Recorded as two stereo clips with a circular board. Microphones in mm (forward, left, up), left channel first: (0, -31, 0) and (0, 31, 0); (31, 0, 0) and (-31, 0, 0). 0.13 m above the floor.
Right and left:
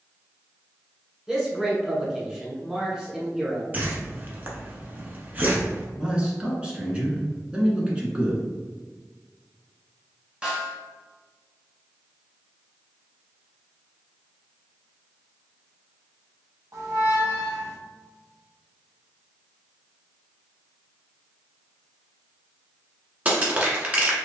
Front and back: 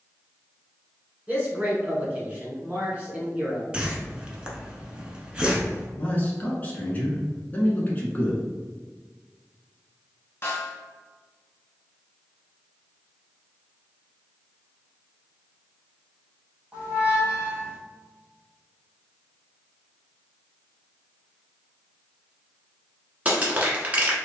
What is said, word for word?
This great publication marks an era. Why, stop, stranger. Let me look at you good.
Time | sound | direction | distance
1.3 | a man speaking | 155° left | 1.5 m
3.7 | a whoosh | 120° left | 0.9 m
6.0 | a man speaking | 30° left | 1.3 m
10.4 | a snare drum | 25° left | 1.7 m
16.7 | a squeak | 110° left | 2.0 m
23.2 | crushing | 135° left | 1.1 m